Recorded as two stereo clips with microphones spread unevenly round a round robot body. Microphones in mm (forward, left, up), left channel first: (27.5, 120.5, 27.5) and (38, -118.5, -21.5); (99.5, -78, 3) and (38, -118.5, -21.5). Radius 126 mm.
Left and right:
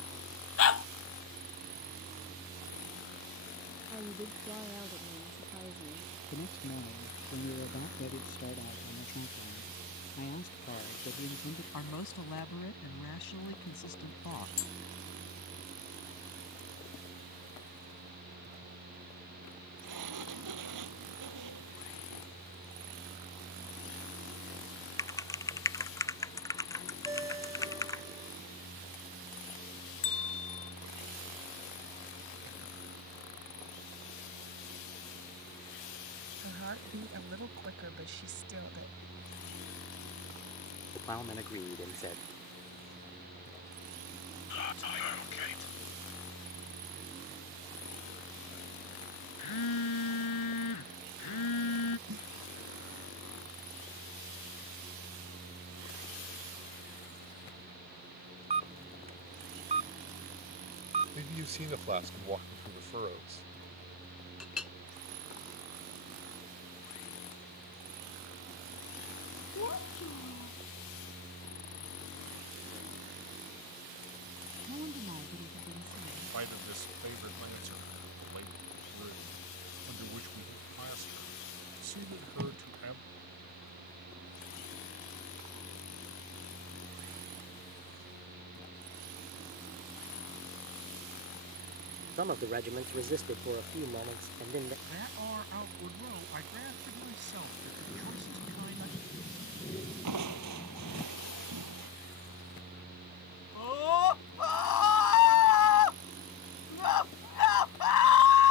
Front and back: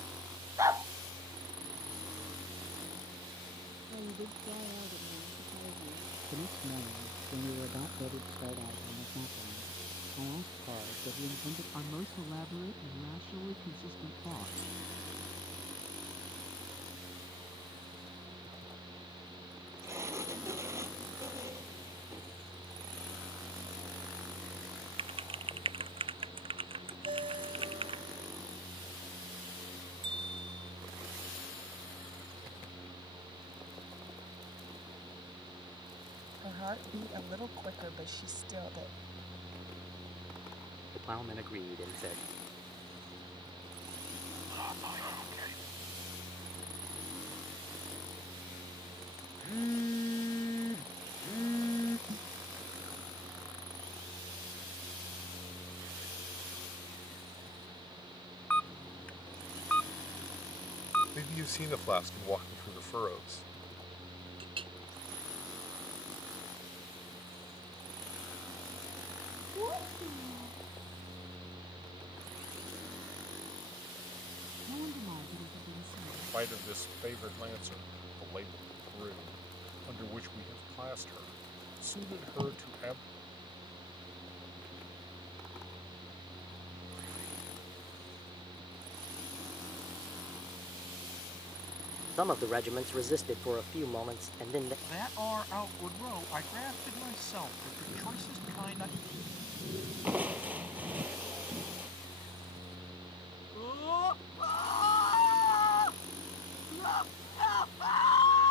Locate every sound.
0.6 s a dog barking: 135° left
3.9 s a woman speaking: 170° right
6.3 s a man speaking: 155° left
11.7 s a man speaking: 120° left
14.6 s tapping: 125° left
19.8 s a sliding door: 90° right
25.0 s typing on a keyboard: 170° left
27.1 s a ringtone: 165° right
30.0 s a bell: 155° left
36.4 s a woman speaking: 130° right
40.9 s a man speaking: straight behind
44.5 s whispering: 145° left
49.4 s a phone buzzing: 110° left
52.1 s a snare drum: 125° right
58.5 s a camera shutter: 55° right
61.1 s a man speaking: 35° right
64.4 s a clink: 175° right
69.5 s a child speaking: 135° left
74.7 s a woman speaking: 155° right
76.3 s a man speaking: 90° right
82.0 s tape being pulled: 145° right
92.2 s a man speaking: 85° right
94.8 s a man speaking: 45° right
97.9 s breathing: 170° left
100.0 s crushing: 75° right
103.5 s a scream: 80° left